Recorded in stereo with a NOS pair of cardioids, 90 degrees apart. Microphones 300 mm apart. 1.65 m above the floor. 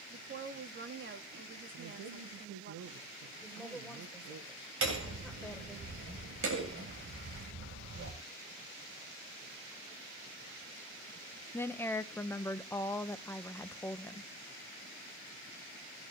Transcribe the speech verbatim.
The coil was running out and we just had something left. The mobile one not verde. Then Eric remembered all that Ivor had told him.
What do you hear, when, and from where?
0.1 s a woman speaking: 40° right, 2.5 m
1.7 s a woman speaking: 70° right, 1.9 m
3.4 s a woman speaking: straight ahead, 8.5 m
4.8 s hammering: 45° right, 8 m
11.5 s a woman speaking: 10° left, 1.6 m